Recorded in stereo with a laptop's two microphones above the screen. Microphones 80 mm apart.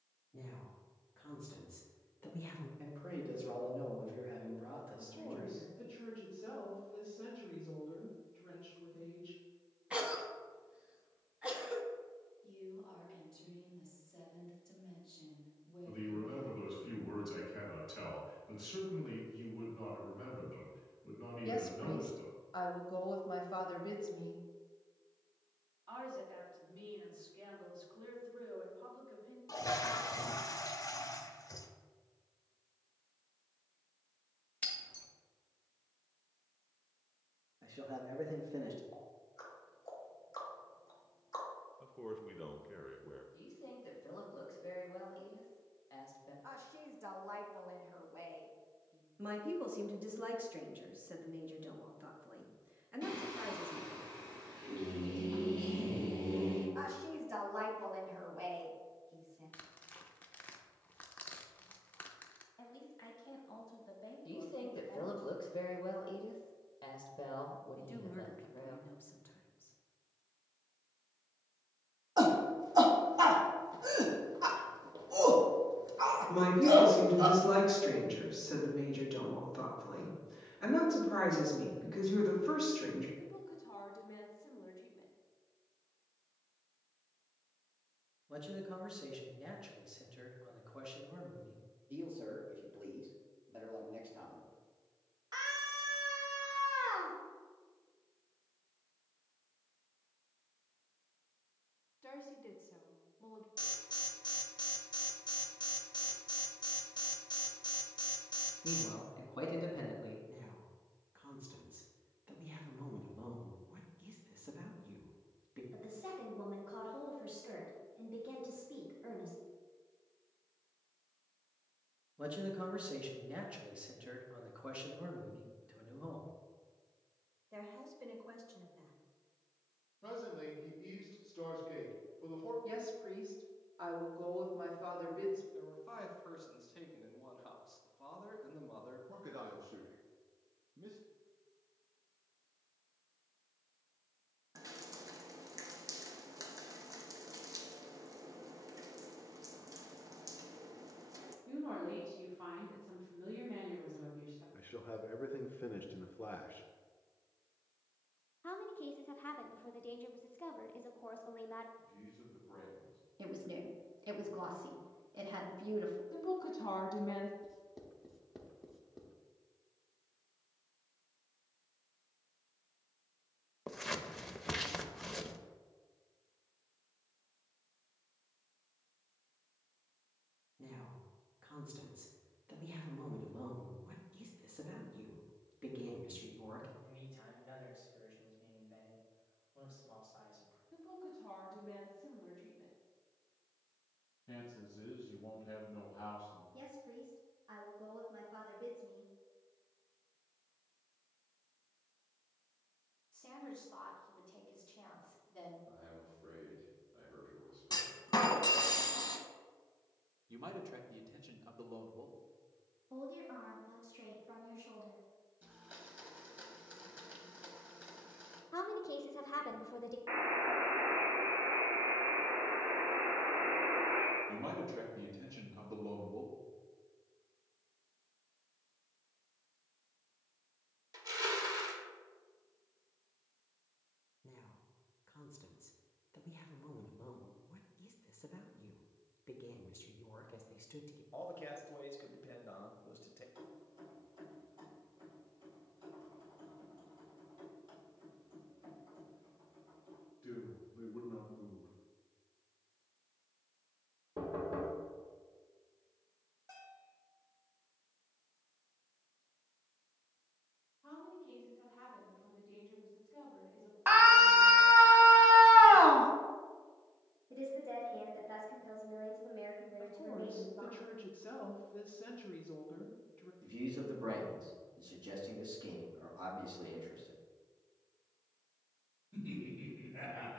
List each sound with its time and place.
0.3 s a woman speaking: 5° right (ahead or behind), 2 m; by 2.7 s 35° left (ahead or behind), 0.8 m
2.8 s a man speaking: 25° right (ahead or behind), 1.6 m
5.0 s a woman speaking: 10° left (ahead or behind), 2 m
9.9 s a cough: 15° right (ahead or behind), 0.8 m
12.4 s a woman speaking: 5° left (ahead or behind), 2.5 m
15.8 s a man speaking: centre (ahead or behind), 2.5 m
21.4 s a woman speaking: 60° left (ahead or behind), 0.9 m
25.9 s a woman speaking: 70° right (ahead or behind), 2.5 m
29.5 s a toilet flushing: 45° left (ahead or behind), 0.5 m
34.6 s breaking glass: 20° left (ahead or behind), 0.8 m
37.6 s a man speaking: 45° right (ahead or behind), 1.0 m
38.9 s ticking: 45° left (ahead or behind), 1.3 m
41.8 s a man speaking: centre (ahead or behind), 0.5 m
43.3 s a woman speaking: 40° left (ahead or behind), 1.4 m
46.4 s a woman speaking: 35° right (ahead or behind), 1.0 m
49.2 s a woman speaking: 25° right (ahead or behind), 0.8 m
53.0 s singing: 60° right (ahead or behind), 1.6 m
56.8 s a woman speaking: 40° right (ahead or behind), 2.5 m
59.5 s tearing paper: 20° left (ahead or behind), 0.5 m
62.6 s a woman speaking: 50° left (ahead or behind), 1.2 m
64.2 s a woman speaking: 60° left (ahead or behind), 0.7 m
67.8 s a woman speaking: 25° left (ahead or behind), 0.7 m
72.2 s a shout: 60° right (ahead or behind), 0.9 m
76.3 s a woman speaking: 5° right (ahead or behind), 2.0 m
83.2 s a woman speaking: 45° left (ahead or behind), 0.9 m
88.3 s a man speaking: 10° right (ahead or behind), 0.9 m
91.9 s a man speaking: 30° right (ahead or behind), 2.5 m
95.3 s a scream: 60° right (ahead or behind), 1.5 m
102.0 s a woman speaking: 25° left (ahead or behind), 0.7 m
103.6 s an alarm: 65° left (ahead or behind), 0.8 m
108.6 s a man speaking: 60° left (ahead or behind), 1.2 m
110.3 s a woman speaking: 25° right (ahead or behind), 1.1 m
115.7 s a woman speaking: 20° right (ahead or behind), 1.7 m
122.2 s a man speaking: 15° right (ahead or behind), 0.9 m
127.5 s a woman speaking: 40° right (ahead or behind), 1.3 m
130.0 s a man speaking: centre (ahead or behind), 1.9 m
132.6 s a woman speaking: 70° right (ahead or behind), 1.9 m
135.5 s a man speaking: centre (ahead or behind), 0.9 m
139.1 s a man speaking: 50° right (ahead or behind), 0.6 m
144.6 s dripping: 50° right (ahead or behind), 0.5 m
151.5 s a woman speaking: 55° right (ahead or behind), 1.3 m
154.5 s a man speaking: 25° left (ahead or behind), 0.5 m
158.4 s a woman speaking: 20° left (ahead or behind), 0.5 m
161.8 s a man speaking: 15° left (ahead or behind), 1.5 m
163.2 s a woman speaking: 70° right (ahead or behind), 1.1 m
166.1 s a woman speaking: 55° left (ahead or behind), 0.9 m
167.4 s writing: centre (ahead or behind), 0.6 m
173.7 s scissors: 5° left (ahead or behind), 0.5 m
180.6 s a woman speaking: 20° right (ahead or behind), 1.4 m
186.8 s a man speaking: 15° right (ahead or behind), 1.8 m
190.7 s a woman speaking: 5° left (ahead or behind), 1.3 m
194.3 s a man speaking: 45° left (ahead or behind), 1.2 m
196.5 s a woman speaking: 70° right (ahead or behind), 1.3 m
203.1 s a woman speaking: 15° left (ahead or behind), 1.4 m
205.7 s a man speaking: 75° right (ahead or behind), 2.5 m
207.7 s a clunk: 55° left (ahead or behind), 0.8 m
210.3 s a man speaking: 50° right (ahead or behind), 1.0 m
212.9 s a woman speaking: 35° right (ahead or behind), 1.6 m
215.4 s a blender: 20° right (ahead or behind), 1.0 m
218.5 s a woman speaking: 45° left (ahead or behind), 0.5 m
220.1 s a buzzer: 40° right (ahead or behind), 1.5 m
224.3 s a man speaking: 50° right (ahead or behind), 1.4 m
230.9 s crushing: 50° right (ahead or behind), 0.9 m
234.2 s a woman speaking: 30° left (ahead or behind), 0.6 m
241.1 s a man speaking: 30° left (ahead or behind), 0.8 m
243.3 s keys jangling: 80° right, 2 m
250.2 s a man speaking: 20° left (ahead or behind), 2 m
254.2 s knocking: 75° right (ahead or behind), 2.5 m
256.5 s a bell: 40° right (ahead or behind), 1.5 m
260.8 s a woman speaking: 15° left (ahead or behind), 2 m
263.9 s a scream: 25° right (ahead or behind), 1.2 m
267.3 s a woman speaking: 50° right (ahead or behind), 1.7 m
269.8 s a woman speaking: 20° left (ahead or behind), 0.8 m
273.4 s a man speaking: 65° right (ahead or behind), 1.6 m
279.1 s laughter: 25° right (ahead or behind), 2.5 m